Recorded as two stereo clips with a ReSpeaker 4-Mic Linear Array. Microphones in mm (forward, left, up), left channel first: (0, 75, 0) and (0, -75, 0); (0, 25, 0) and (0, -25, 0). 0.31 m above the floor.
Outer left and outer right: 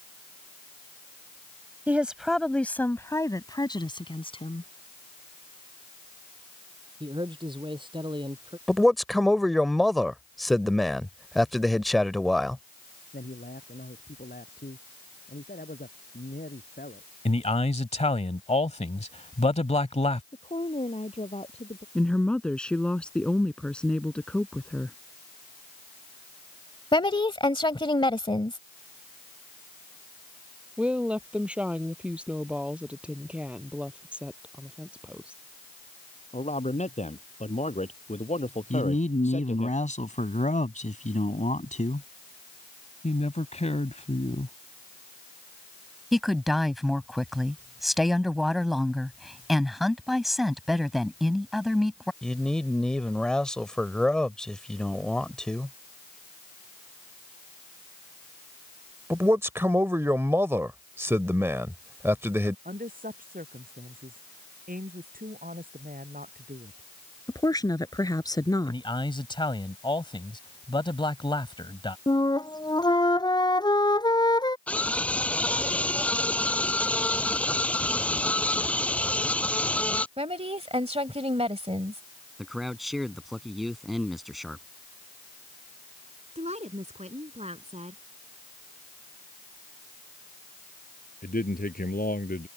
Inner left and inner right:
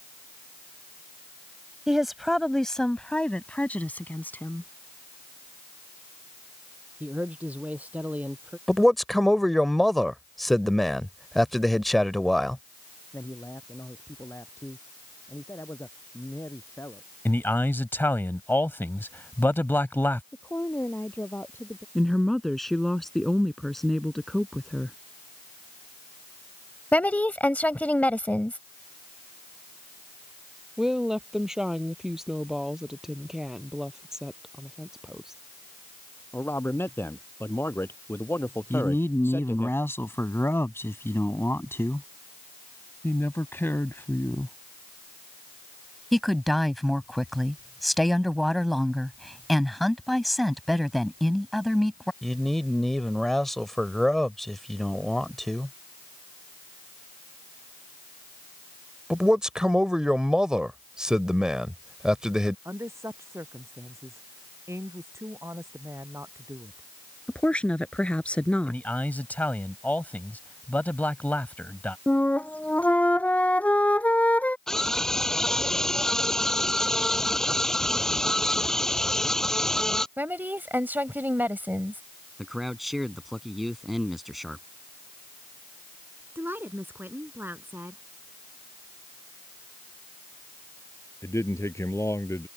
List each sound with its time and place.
1.9 s a woman speaking: 15° right (ahead or behind); by 4.7 s 40° left (ahead or behind)
7.0 s a man speaking: 35° right (ahead or behind)
8.7 s a man speaking: centre (ahead or behind)
13.1 s a man speaking: 80° left
17.2 s a man speaking: 50° left (ahead or behind)
20.3 s a woman speaking: 45° left (ahead or behind)
21.9 s a woman speaking: 5° left (ahead or behind)
26.9 s a woman speaking: 35° left (ahead or behind)
30.8 s a woman speaking: 5° right (ahead or behind)
36.3 s a man speaking: 50° left (ahead or behind)
38.7 s a man speaking: 55° left (ahead or behind)
43.0 s a woman speaking: 50° left (ahead or behind)
46.1 s a woman speaking: centre (ahead or behind)
52.2 s a man speaking: 5° left (ahead or behind)
59.1 s a man speaking: 15° right (ahead or behind)
62.6 s a woman speaking: 70° right (ahead or behind)
67.3 s a woman speaking: 25° left (ahead or behind)
68.7 s a man speaking: 35° left (ahead or behind)
72.1 s a flute: 30° left (ahead or behind)
74.7 s a scream: 10° left (ahead or behind)
80.2 s a woman speaking: 45° right (ahead or behind)
82.4 s a man speaking: centre (ahead or behind)
86.3 s a woman speaking: 50° right (ahead or behind)
91.2 s a man speaking: 80° left